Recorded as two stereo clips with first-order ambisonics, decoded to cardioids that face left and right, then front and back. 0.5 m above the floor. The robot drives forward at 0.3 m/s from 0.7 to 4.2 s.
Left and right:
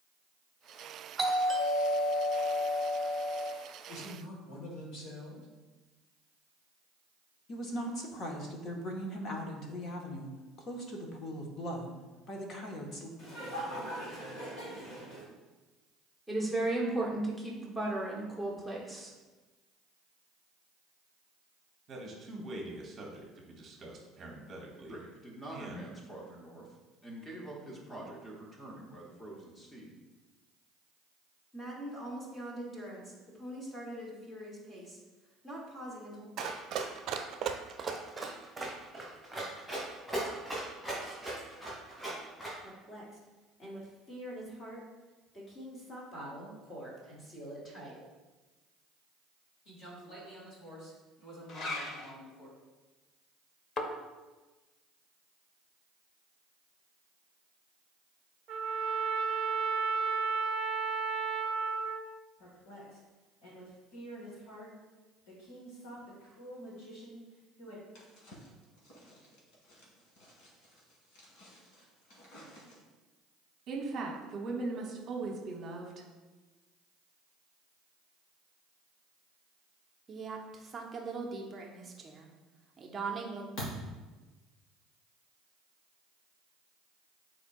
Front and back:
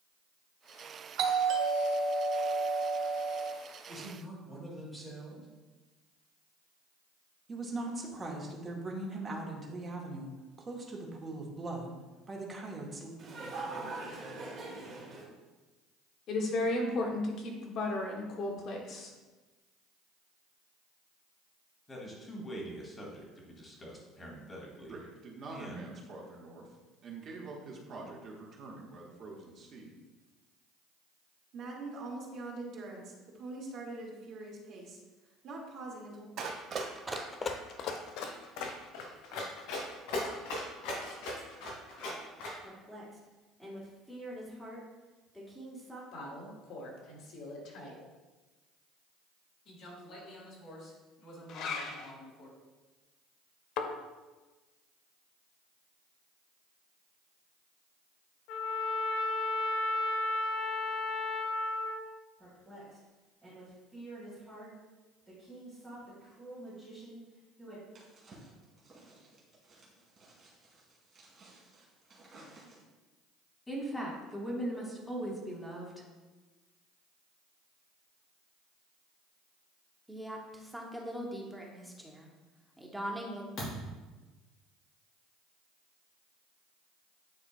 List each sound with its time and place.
1.2 s a doorbell: 175° right, 1.9 m
3.9 s a man speaking: 85° left, 1.7 m; by 5.5 s 90° left, 1.7 m
7.5 s a woman speaking: 120° left, 0.9 m
13.2 s laughter: 130° left, 1.8 m
16.3 s a woman speaking: 5° left, 1.0 m
21.9 s a man speaking: 60° right, 1.0 m
24.9 s a man speaking: 160° left, 1.0 m
31.5 s a woman speaking: 160° left, 1.2 m
36.4 s running footsteps: 140° right, 1.1 m; by 42.5 s 15° left, 5 m
42.6 s a woman speaking: 85° left, 1.3 m
46.1 s a woman speaking: 25° left, 1.9 m
49.6 s a man speaking: 50° left, 3 m
51.5 s a zipper: 45° left, 0.6 m
53.8 s a thud: 30° left, 0.6 m
58.5 s a trumpet: 30° right, 0.7 m
62.4 s a woman speaking: 100° left, 2.5 m
68.0 s a drawer: 115° left, 1.8 m
73.7 s a woman speaking: 75° right, 1.0 m
80.1 s a woman speaking: 100° right, 0.7 m
83.6 s a thud: 55° left, 3 m